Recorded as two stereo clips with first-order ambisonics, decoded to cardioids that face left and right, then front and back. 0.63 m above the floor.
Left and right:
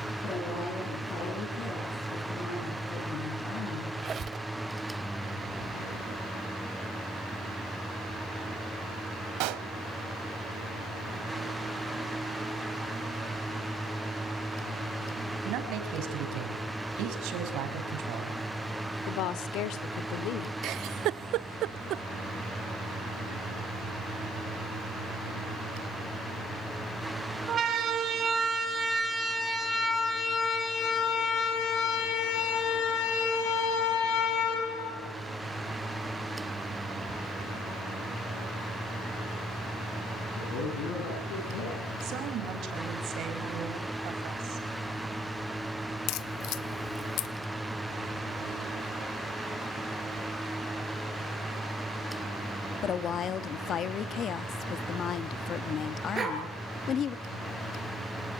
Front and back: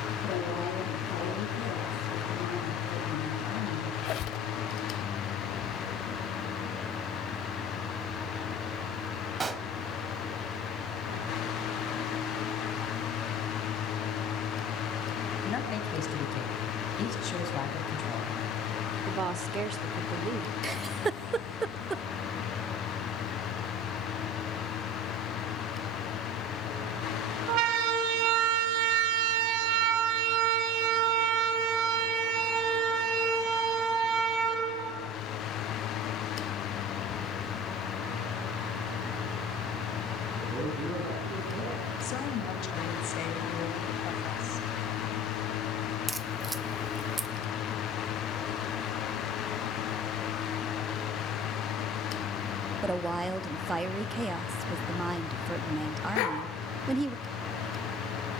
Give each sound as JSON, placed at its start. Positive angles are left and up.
{"t": 0.2, "sound": "a woman speaking", "azimuth_deg": 35, "distance_m": 7.5}
{"t": 4.0, "sound": "a squeak", "azimuth_deg": -30, "distance_m": 0.5}
{"t": 9.4, "sound": "a pop", "azimuth_deg": -110, "distance_m": 1.3}
{"t": 15.4, "sound": "a man speaking", "azimuth_deg": -60, "distance_m": 4.5}
{"t": 19.1, "sound": "a woman speaking", "azimuth_deg": 120, "distance_m": 1.6}
{"t": 20.6, "sound": "a giggle", "azimuth_deg": -110, "distance_m": 0.5}
{"t": 27.5, "sound": "a siren", "azimuth_deg": -150, "distance_m": 4.0}
{"t": 40.4, "sound": "a man speaking", "azimuth_deg": 120, "distance_m": 7.5}
{"t": 42.0, "sound": "a woman speaking", "azimuth_deg": -45, "distance_m": 4.5}
{"t": 46.1, "sound": "a crack", "azimuth_deg": 105, "distance_m": 1.1}
{"t": 52.8, "sound": "a woman speaking", "azimuth_deg": 105, "distance_m": 0.7}
{"t": 56.1, "sound": "a dog barking", "azimuth_deg": -20, "distance_m": 4.5}